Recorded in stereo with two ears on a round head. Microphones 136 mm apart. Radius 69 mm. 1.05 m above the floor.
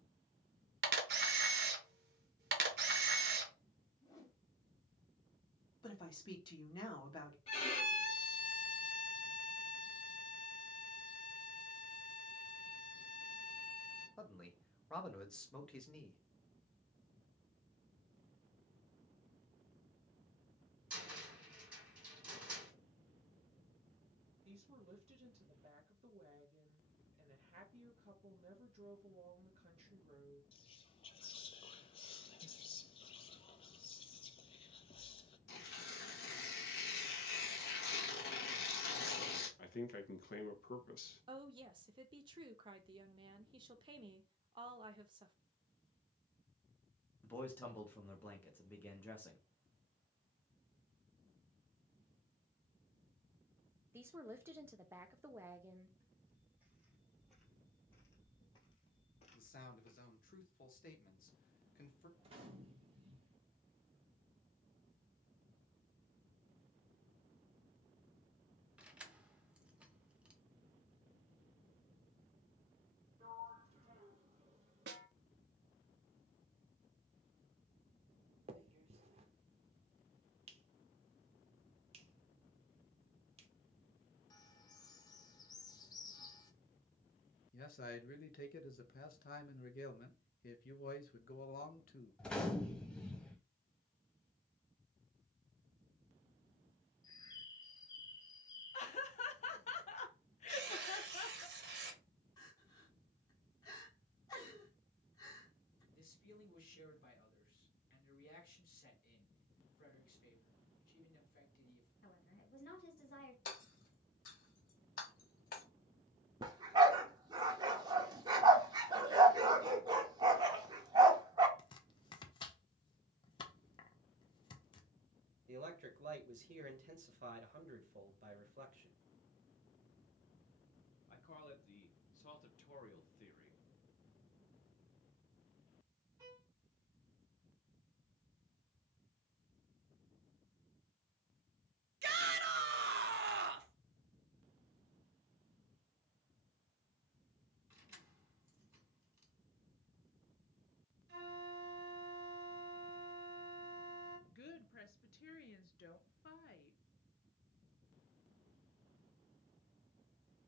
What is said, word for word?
But if I speak to you now about... Suddenly, Robin Hood smote his knee. These were lifted into the back of the wagon, and a happier couple never drove along the country road. I think I can claim a purpose. Oh, yes, if it be true, cried the young man, he shall pay me all I have suffered. The boys tumbled from their blankets and began dressing. These were lifted into the back of the wagon. The sound of his own truthful statements confirmed. Yes, I'd really take it as a pastime and regalement if you boys would go along too. This feeling was shared by others, and a reaction set in Frederick's favor, which even affected the... However, it was not his desire... The electric light was here intensified a hundredfold by reflection. I call it the saltatorial theory. Get off! Good Presbyterians don't fight.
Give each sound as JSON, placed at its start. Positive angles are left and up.
{"t": 0.8, "sound": "a camera shutter", "side_deg": -75, "distance_m": 0.9}
{"t": 4.0, "sound": "a whoosh", "side_deg": 25, "distance_m": 1.0}
{"t": 5.8, "sound": "a woman speaking", "side_deg": 30, "distance_m": 1.2}
{"t": 7.5, "sound": "a violin", "side_deg": 40, "distance_m": 1.2}
{"t": 14.2, "sound": "a man speaking", "side_deg": 5, "distance_m": 1.0}
{"t": 20.9, "sound": "a cupboard door", "side_deg": -10, "distance_m": 2.0}
{"t": 24.4, "sound": "a woman speaking", "side_deg": -40, "distance_m": 1.0}
{"t": 30.5, "sound": "whispering", "side_deg": 35, "distance_m": 0.5}
{"t": 35.5, "sound": "tearing paper", "side_deg": 75, "distance_m": 1.1}
{"t": 39.6, "sound": "a man speaking", "side_deg": 60, "distance_m": 1.0}
{"t": 41.3, "sound": "a woman speaking", "side_deg": -30, "distance_m": 0.6}
{"t": 47.2, "sound": "a man speaking", "side_deg": 15, "distance_m": 1.1}
{"t": 53.9, "sound": "a woman speaking", "side_deg": -15, "distance_m": 0.6}
{"t": 56.0, "sound": "footsteps", "side_deg": -20, "distance_m": 1.9}
{"t": 59.3, "sound": "a man speaking", "side_deg": 60, "distance_m": 1.2}
{"t": 62.2, "sound": "a gunshot", "side_deg": -35, "distance_m": 1.0}
{"t": 68.8, "sound": "keys jangling", "side_deg": -10, "distance_m": 0.6}
{"t": 73.2, "sound": "a sliding door", "side_deg": -45, "distance_m": 1.2}
{"t": 74.9, "sound": "a snare drum", "side_deg": -75, "distance_m": 0.7}
{"t": 78.5, "sound": "a finger snap", "side_deg": -40, "distance_m": 0.7}
{"t": 84.3, "sound": "a bird", "side_deg": 25, "distance_m": 0.6}
{"t": 87.5, "sound": "a man speaking", "side_deg": 60, "distance_m": 0.8}
{"t": 92.2, "sound": "a gunshot", "side_deg": 5, "distance_m": 1.0}
{"t": 97.0, "sound": "a bird", "side_deg": 25, "distance_m": 0.8}
{"t": 98.7, "sound": "laughter", "side_deg": 45, "distance_m": 0.9}
{"t": 100.5, "sound": "tearing paper", "side_deg": -85, "distance_m": 1.1}
{"t": 102.4, "sound": "crying", "side_deg": 25, "distance_m": 1.1}
{"t": 105.9, "sound": "a man speaking", "side_deg": 65, "distance_m": 2.0}
{"t": 112.0, "sound": "a woman speaking", "side_deg": 70, "distance_m": 2.0}
{"t": 113.5, "sound": "hammering", "side_deg": 70, "distance_m": 1.5}
{"t": 116.4, "sound": "a dog barking", "side_deg": -25, "distance_m": 0.7}
{"t": 121.6, "sound": "chopping", "side_deg": 30, "distance_m": 0.5}
{"t": 125.5, "sound": "a man speaking", "side_deg": -50, "distance_m": 0.8}
{"t": 131.1, "sound": "a man speaking", "side_deg": 55, "distance_m": 0.7}
{"t": 136.2, "sound": "a violin", "side_deg": -25, "distance_m": 1.5}
{"t": 142.0, "sound": "a shout", "side_deg": -70, "distance_m": 0.7}
{"t": 147.7, "sound": "keys jangling", "side_deg": -15, "distance_m": 2.0}
{"t": 151.1, "sound": "a flute", "side_deg": -75, "distance_m": 1.3}
{"t": 154.3, "sound": "a woman speaking", "side_deg": 70, "distance_m": 0.6}